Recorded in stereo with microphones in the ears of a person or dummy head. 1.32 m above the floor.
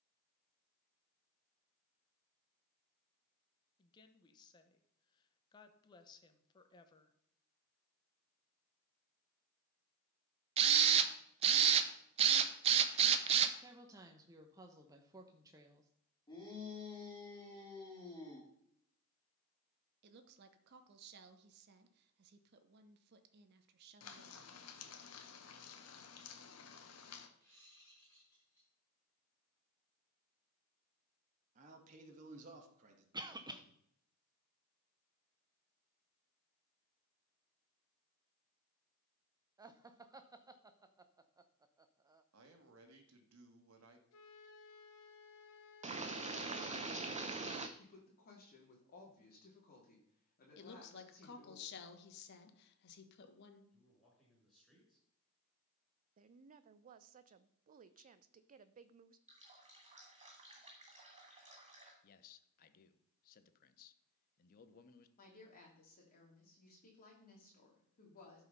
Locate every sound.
3.8 s a woman speaking: 20° left (ahead or behind), 1.1 m
10.6 s a drill: 30° right (ahead or behind), 0.9 m
13.6 s a woman speaking: 20° right (ahead or behind), 0.8 m
16.3 s a shout: 25° left (ahead or behind), 2.5 m
20.0 s a woman speaking: 55° right (ahead or behind), 0.9 m
24.0 s frying: 80° left, 1.0 m
27.4 s a whoosh: 20° left (ahead or behind), 7 m
31.6 s a man speaking: 40° right (ahead or behind), 1.6 m
33.1 s a cough: 20° right (ahead or behind), 0.9 m
39.6 s laughter: 20° right (ahead or behind), 0.8 m
42.3 s a man speaking: 80° right, 1.6 m
44.1 s a flute: 70° left (ahead or behind), 1.2 m
45.8 s boiling: 35° right (ahead or behind), 0.7 m
47.8 s a woman speaking: 50° left (ahead or behind), 3 m
50.6 s a woman speaking: 60° left (ahead or behind), 1.4 m
53.7 s a man speaking: 5° left (ahead or behind), 6 m
56.2 s a woman speaking: 40° right (ahead or behind), 0.5 m
59.3 s a running tap: 30° right (ahead or behind), 2.5 m
62.0 s a man speaking: 45° left (ahead or behind), 1.0 m
65.2 s a woman speaking: 45° left (ahead or behind), 2.5 m